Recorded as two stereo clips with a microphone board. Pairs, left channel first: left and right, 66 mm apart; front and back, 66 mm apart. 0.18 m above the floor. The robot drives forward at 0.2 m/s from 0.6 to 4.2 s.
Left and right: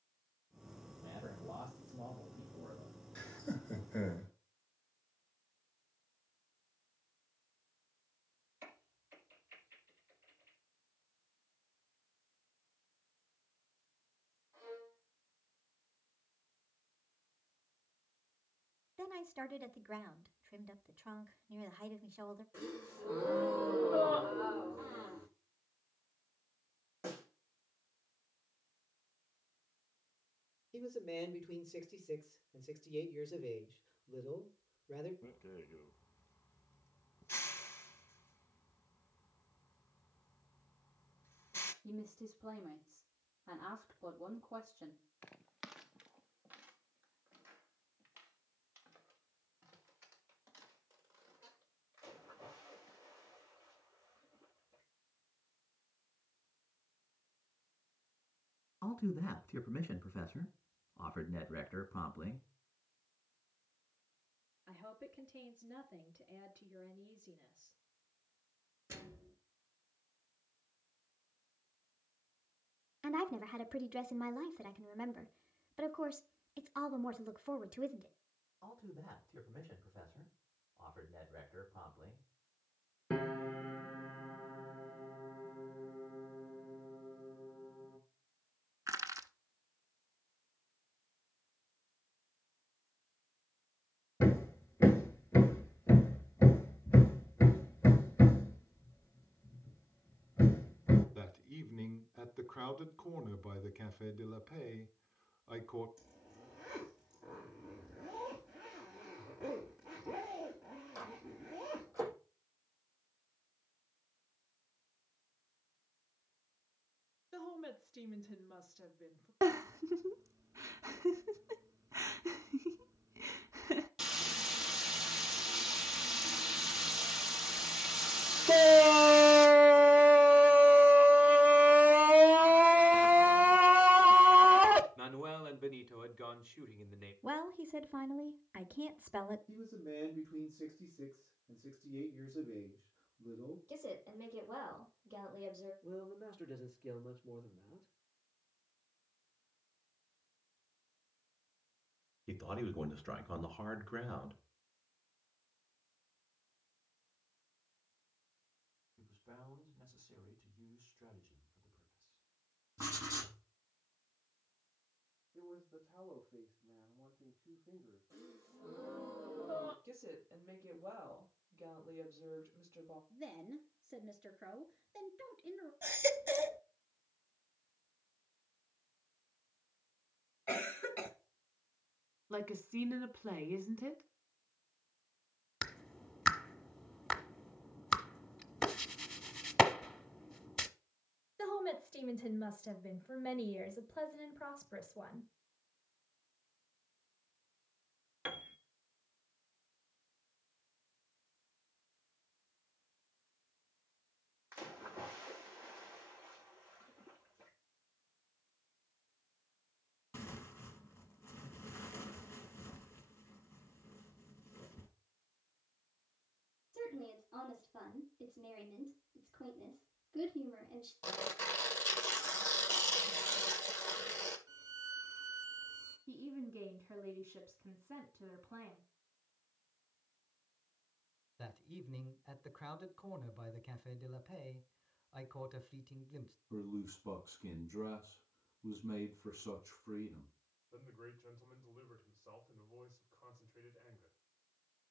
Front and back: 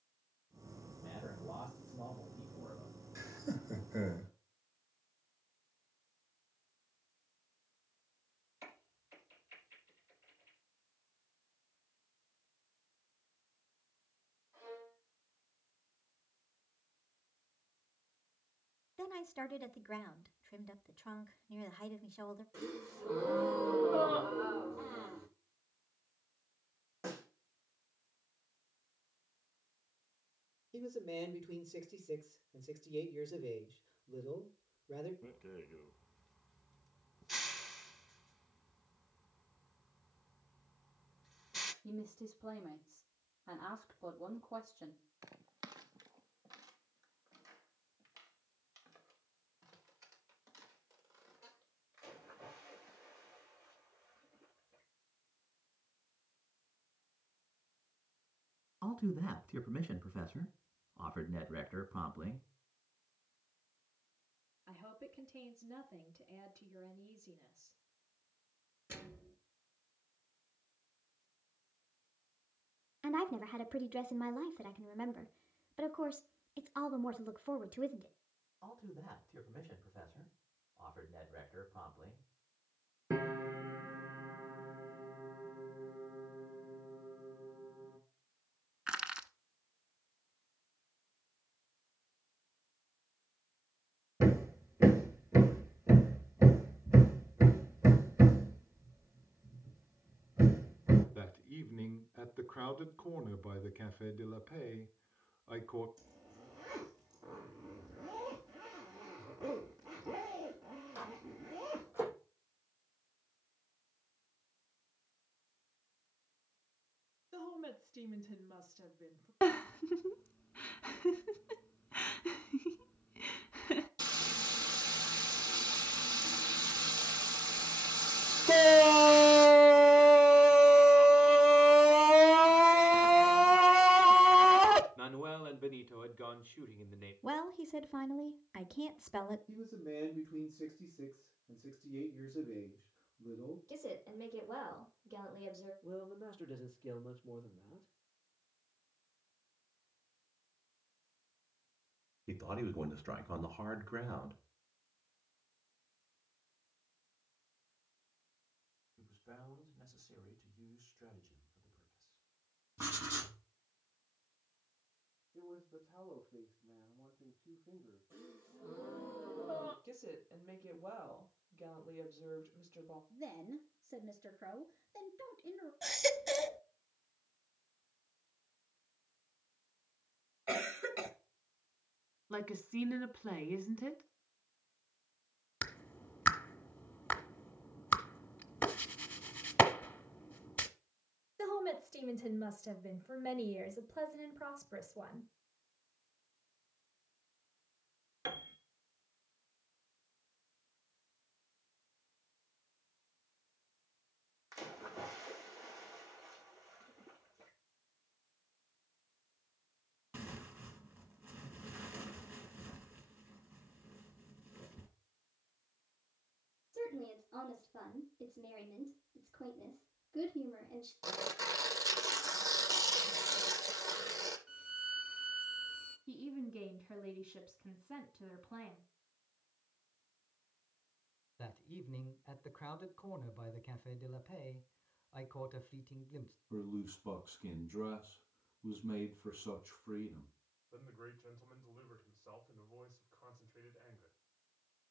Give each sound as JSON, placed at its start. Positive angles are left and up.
{"t": 0.9, "sound": "a man speaking", "azimuth_deg": -150, "distance_m": 5.0}
{"t": 3.1, "sound": "laughter", "azimuth_deg": 155, "distance_m": 3.0}
{"t": 8.6, "sound": "a crack", "azimuth_deg": -140, "distance_m": 5.0}
{"t": 14.5, "sound": "a violin", "azimuth_deg": -135, "distance_m": 7.0}
{"t": 19.0, "sound": "a woman speaking", "azimuth_deg": -100, "distance_m": 1.0}
{"t": 22.5, "sound": "a gasp", "azimuth_deg": -145, "distance_m": 8.5}
{"t": 27.0, "sound": "a snare drum", "azimuth_deg": -140, "distance_m": 8.5}
{"t": 30.7, "sound": "a man speaking", "azimuth_deg": 175, "distance_m": 3.5}
{"t": 35.2, "sound": "a rattle", "azimuth_deg": 95, "distance_m": 0.6}
{"t": 41.8, "sound": "a woman speaking", "azimuth_deg": -140, "distance_m": 8.5}
{"t": 45.2, "sound": "footsteps", "azimuth_deg": 150, "distance_m": 0.5}
{"t": 52.0, "sound": "a splash", "azimuth_deg": -140, "distance_m": 8.0}
{"t": 58.8, "sound": "a man speaking", "azimuth_deg": 130, "distance_m": 2.0}
{"t": 64.7, "sound": "a woman speaking", "azimuth_deg": -150, "distance_m": 3.0}
{"t": 68.9, "sound": "a microwave", "azimuth_deg": -130, "distance_m": 1.9}
{"t": 73.0, "sound": "a woman speaking", "azimuth_deg": -145, "distance_m": 1.2}
{"t": 78.6, "sound": "a man speaking", "azimuth_deg": -145, "distance_m": 9.0}
{"t": 83.1, "sound": "a piano", "azimuth_deg": 160, "distance_m": 1.5}
{"t": 88.9, "sound": "crushing", "azimuth_deg": -105, "distance_m": 0.8}
{"t": 94.2, "sound": "hammering", "azimuth_deg": 145, "distance_m": 1.9}
{"t": 101.2, "sound": "a man speaking", "azimuth_deg": -165, "distance_m": 1.6}
{"t": 106.0, "sound": "a zipper", "azimuth_deg": -170, "distance_m": 5.0}
{"t": 111.0, "sound": "a microwave", "azimuth_deg": -125, "distance_m": 7.0}
{"t": 117.3, "sound": "a woman speaking", "azimuth_deg": -175, "distance_m": 2.5}
{"t": 119.4, "sound": "a giggle", "azimuth_deg": -65, "distance_m": 0.6}
{"t": 124.0, "sound": "frying", "azimuth_deg": -170, "distance_m": 1.6}
{"t": 128.5, "sound": "a shout", "azimuth_deg": -115, "distance_m": 1.0}
{"t": 135.0, "sound": "a man speaking", "azimuth_deg": -155, "distance_m": 1.7}
{"t": 137.2, "sound": "a woman speaking", "azimuth_deg": -110, "distance_m": 1.0}
{"t": 139.5, "sound": "a man speaking", "azimuth_deg": -140, "distance_m": 7.0}
{"t": 143.7, "sound": "a woman speaking", "azimuth_deg": -145, "distance_m": 6.5}
{"t": 145.8, "sound": "a man speaking", "azimuth_deg": -165, "distance_m": 3.5}
{"t": 152.3, "sound": "a man speaking", "azimuth_deg": 175, "distance_m": 2.5}
{"t": 159.0, "sound": "a man speaking", "azimuth_deg": -155, "distance_m": 7.5}
{"t": 162.8, "sound": "writing", "azimuth_deg": -130, "distance_m": 7.0}
{"t": 165.3, "sound": "a man speaking", "azimuth_deg": -140, "distance_m": 7.0}
{"t": 168.1, "sound": "a gasp", "azimuth_deg": -130, "distance_m": 9.0}
{"t": 169.8, "sound": "a woman speaking", "azimuth_deg": -140, "distance_m": 5.5}
{"t": 173.1, "sound": "a woman speaking", "azimuth_deg": -165, "distance_m": 3.0}
{"t": 175.8, "sound": "a baby crying", "azimuth_deg": -95, "distance_m": 0.6}
{"t": 180.5, "sound": "a cough", "azimuth_deg": 145, "distance_m": 2.0}
{"t": 182.3, "sound": "a woman speaking", "azimuth_deg": -130, "distance_m": 1.2}
{"t": 185.6, "sound": "a clap", "azimuth_deg": 20, "distance_m": 0.8}
{"t": 191.4, "sound": "a woman speaking", "azimuth_deg": 160, "distance_m": 3.0}
{"t": 198.2, "sound": "a piano", "azimuth_deg": -160, "distance_m": 1.3}
{"t": 204.5, "sound": "a splash", "azimuth_deg": -150, "distance_m": 3.5}
{"t": 210.1, "sound": "tearing paper", "azimuth_deg": 135, "distance_m": 2.0}
{"t": 216.7, "sound": "a woman speaking", "azimuth_deg": -160, "distance_m": 5.5}
{"t": 221.0, "sound": "tearing paper", "azimuth_deg": 150, "distance_m": 1.6}
{"t": 224.5, "sound": "a violin", "azimuth_deg": -105, "distance_m": 1.3}
{"t": 226.1, "sound": "a woman speaking", "azimuth_deg": -110, "distance_m": 2.0}
{"t": 231.4, "sound": "a man speaking", "azimuth_deg": -20, "distance_m": 1.0}
{"t": 236.5, "sound": "a man speaking", "azimuth_deg": -130, "distance_m": 5.0}
{"t": 240.7, "sound": "a man speaking", "azimuth_deg": -145, "distance_m": 8.5}